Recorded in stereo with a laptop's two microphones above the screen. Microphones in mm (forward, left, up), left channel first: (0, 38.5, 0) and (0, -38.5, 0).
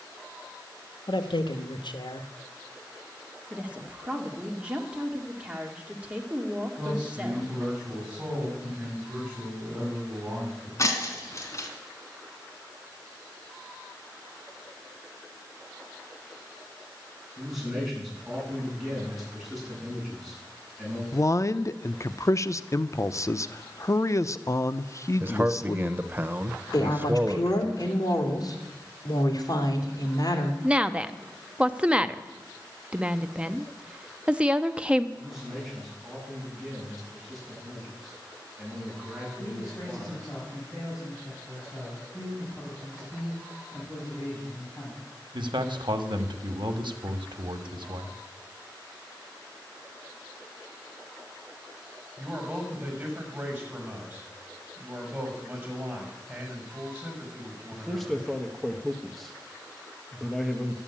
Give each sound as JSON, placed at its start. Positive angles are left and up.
{"t": 1.1, "sound": "a man speaking", "side_deg": 75, "distance_m": 1.2}
{"t": 3.5, "sound": "a woman speaking", "side_deg": -15, "distance_m": 2.5}
{"t": 6.8, "sound": "a man speaking", "side_deg": -10, "distance_m": 7.0}
{"t": 10.8, "sound": "breaking glass", "side_deg": 40, "distance_m": 3.0}
{"t": 17.4, "sound": "a man speaking", "side_deg": 0, "distance_m": 9.0}
{"t": 21.1, "sound": "a man speaking", "side_deg": 40, "distance_m": 0.5}
{"t": 25.2, "sound": "a man speaking", "side_deg": -25, "distance_m": 0.7}
{"t": 26.7, "sound": "a woman speaking", "side_deg": 50, "distance_m": 2.5}
{"t": 30.6, "sound": "a woman speaking", "side_deg": -15, "distance_m": 0.7}
{"t": 35.1, "sound": "a man speaking", "side_deg": 0, "distance_m": 8.5}
{"t": 39.4, "sound": "a man speaking", "side_deg": 25, "distance_m": 7.0}
{"t": 45.3, "sound": "a man speaking", "side_deg": -80, "distance_m": 1.3}
{"t": 52.2, "sound": "a man speaking", "side_deg": -20, "distance_m": 6.0}
{"t": 57.7, "sound": "a man speaking", "side_deg": 0, "distance_m": 1.4}